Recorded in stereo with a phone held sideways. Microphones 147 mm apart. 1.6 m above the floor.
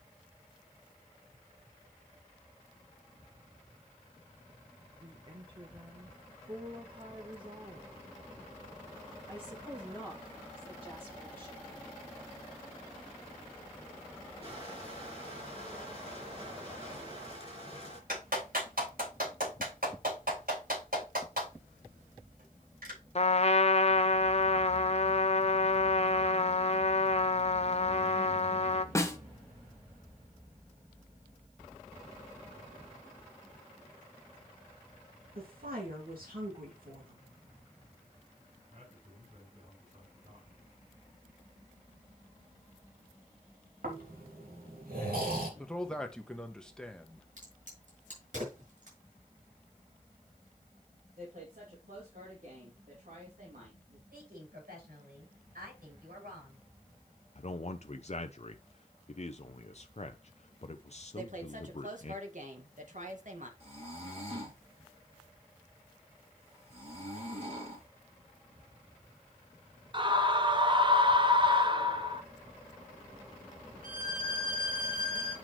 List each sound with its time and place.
5.0 s a woman speaking: 35° right (ahead or behind), 1.2 m
9.3 s a woman speaking: 35° right (ahead or behind), 3 m
14.4 s crushing: 40° right (ahead or behind), 4.5 m
18.1 s a clap: 85° right, 6.5 m
23.1 s a trumpet: 45° left (ahead or behind), 0.6 m
28.9 s a snare drum: 20° left (ahead or behind), 1.1 m
35.4 s a woman speaking: 85° right, 2.5 m
38.7 s a man speaking: 45° right (ahead or behind), 6.5 m
43.8 s snoring: 90° right, 3 m
45.6 s a man speaking: 5° left (ahead or behind), 1.2 m
47.4 s a crack: 60° right (ahead or behind), 6 m
51.2 s a woman speaking: 70° right (ahead or behind), 3 m
54.1 s a woman speaking: 90° right, 7 m
57.4 s a man speaking: 50° left (ahead or behind), 0.5 m
61.1 s a woman speaking: 60° right (ahead or behind), 1.9 m
63.6 s snoring: 50° right (ahead or behind), 3.5 m
69.9 s a scream: 35° right (ahead or behind), 1.0 m
73.8 s a violin: 70° right (ahead or behind), 6.5 m